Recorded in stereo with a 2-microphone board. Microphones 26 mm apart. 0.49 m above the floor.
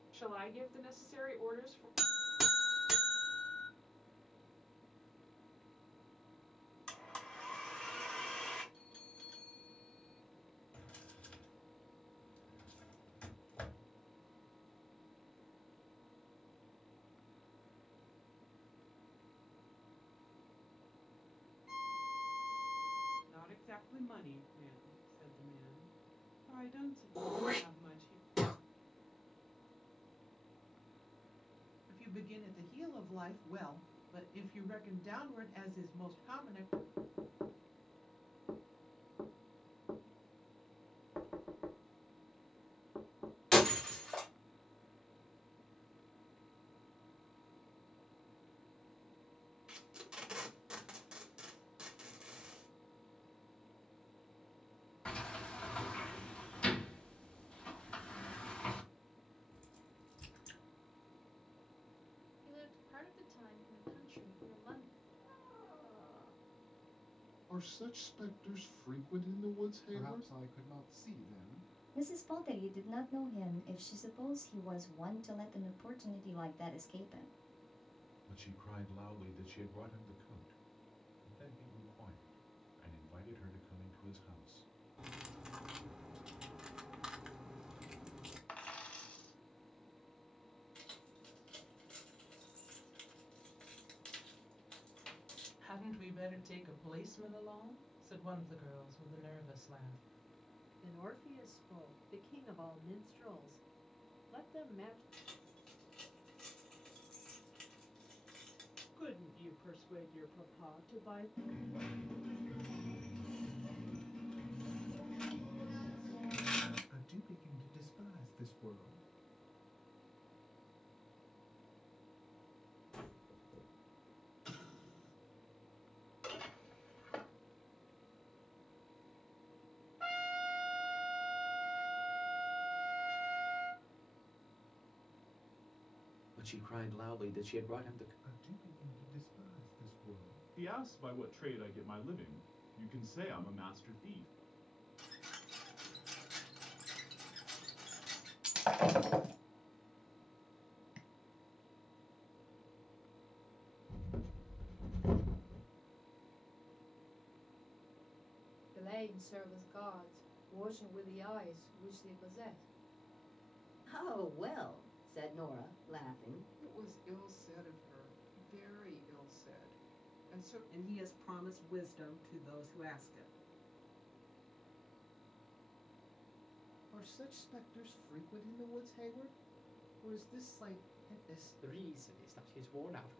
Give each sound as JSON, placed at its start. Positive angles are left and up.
{"t": 0.1, "sound": "a woman speaking", "side_deg": 5, "distance_m": 1.1}
{"t": 2.0, "sound": "a buzzer", "side_deg": -5, "distance_m": 0.9}
{"t": 6.9, "sound": "a blender", "side_deg": 30, "distance_m": 1.4}
{"t": 8.7, "sound": "a bell", "side_deg": 30, "distance_m": 1.7}
{"t": 10.7, "sound": "a drawer", "side_deg": 55, "distance_m": 1.0}
{"t": 21.7, "sound": "a violin", "side_deg": -25, "distance_m": 1.2}
{"t": 23.3, "sound": "a woman speaking", "side_deg": 40, "distance_m": 1.0}
{"t": 27.1, "sound": "throat clearing", "side_deg": 5, "distance_m": 1.5}
{"t": 31.9, "sound": "a woman speaking", "side_deg": 10, "distance_m": 1.0}
{"t": 36.7, "sound": "knocking", "side_deg": 15, "distance_m": 0.9}
{"t": 43.5, "sound": "breaking glass", "side_deg": 20, "distance_m": 1.4}
{"t": 49.7, "sound": "tape being pulled", "side_deg": -30, "distance_m": 0.8}
{"t": 55.0, "sound": "a sliding door", "side_deg": 45, "distance_m": 0.9}
{"t": 59.5, "sound": "a crack", "side_deg": 30, "distance_m": 1.8}
{"t": 62.5, "sound": "a woman speaking", "side_deg": -5, "distance_m": 1.4}
{"t": 63.9, "sound": "knocking", "side_deg": -45, "distance_m": 0.6}
{"t": 65.2, "sound": "a squeak", "side_deg": 20, "distance_m": 1.4}
{"t": 67.5, "sound": "a man speaking", "side_deg": 15, "distance_m": 1.3}
{"t": 69.9, "sound": "a man speaking", "side_deg": 10, "distance_m": 1.3}
{"t": 72.0, "sound": "a woman speaking", "side_deg": 20, "distance_m": 1.2}
{"t": 78.3, "sound": "a man speaking", "side_deg": 40, "distance_m": 1.6}
{"t": 85.0, "sound": "cutlery clinking", "side_deg": -25, "distance_m": 0.6}
{"t": 88.5, "sound": "a dropped coin", "side_deg": 60, "distance_m": 1.2}
{"t": 90.8, "sound": "keys jangling", "side_deg": 35, "distance_m": 1.6}
{"t": 95.6, "sound": "a woman speaking", "side_deg": -10, "distance_m": 1.5}
{"t": 100.8, "sound": "a woman speaking", "side_deg": 10, "distance_m": 1.2}
{"t": 105.1, "sound": "keys jangling", "side_deg": 25, "distance_m": 1.6}
{"t": 109.0, "sound": "a woman speaking", "side_deg": 15, "distance_m": 1.8}
{"t": 111.4, "sound": "a dropped coin", "side_deg": 25, "distance_m": 0.8}
{"t": 116.9, "sound": "a man speaking", "side_deg": 5, "distance_m": 1.6}
{"t": 122.9, "sound": "breathing", "side_deg": 25, "distance_m": 0.7}
{"t": 124.5, "sound": "an explosion", "side_deg": 15, "distance_m": 1.3}
{"t": 126.2, "sound": "dishes clattering", "side_deg": 35, "distance_m": 1.5}
{"t": 130.0, "sound": "a trumpet", "side_deg": -10, "distance_m": 1.3}
{"t": 136.4, "sound": "a man speaking", "side_deg": 0, "distance_m": 0.8}
{"t": 138.2, "sound": "a man speaking", "side_deg": 35, "distance_m": 1.5}
{"t": 140.6, "sound": "a man speaking", "side_deg": 15, "distance_m": 1.4}
{"t": 145.0, "sound": "a squeak", "side_deg": -5, "distance_m": 0.8}
{"t": 148.4, "sound": "breaking glass", "side_deg": -35, "distance_m": 0.8}
{"t": 151.0, "sound": "tapping", "side_deg": -50, "distance_m": 0.7}
{"t": 153.9, "sound": "breathing", "side_deg": -5, "distance_m": 1.0}
{"t": 158.8, "sound": "a woman speaking", "side_deg": 20, "distance_m": 1.6}
{"t": 163.9, "sound": "a woman speaking", "side_deg": 25, "distance_m": 1.5}
{"t": 166.6, "sound": "a woman speaking", "side_deg": -20, "distance_m": 1.0}
{"t": 170.7, "sound": "a woman speaking", "side_deg": 10, "distance_m": 1.8}
{"t": 176.9, "sound": "a man speaking", "side_deg": 25, "distance_m": 0.8}
{"t": 181.6, "sound": "a man speaking", "side_deg": 5, "distance_m": 0.8}